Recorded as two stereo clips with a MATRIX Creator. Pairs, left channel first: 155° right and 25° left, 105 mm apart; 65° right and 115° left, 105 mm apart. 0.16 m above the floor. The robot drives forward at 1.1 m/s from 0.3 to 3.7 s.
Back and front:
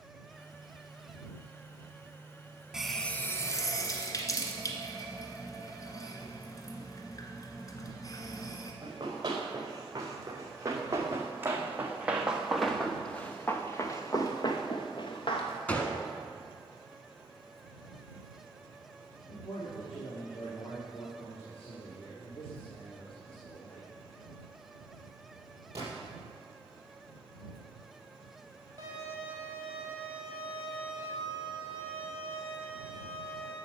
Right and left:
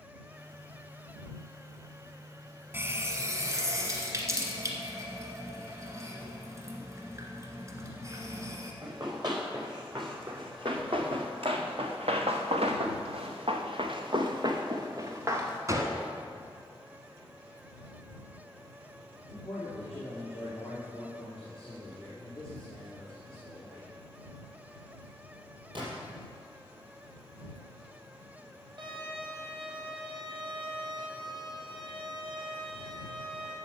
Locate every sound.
2.7 s a running tap: 100° left, 1.0 m; by 8.7 s 160° left, 1.5 m
8.8 s running footsteps: 70° left, 3 m; by 15.6 s 175° left, 1.8 m
15.7 s a gunshot: 135° left, 1.2 m
19.3 s a man speaking: 145° right, 2.5 m
25.8 s a gunshot: 80° left, 3.5 m
28.8 s a violin: 70° left, 3.5 m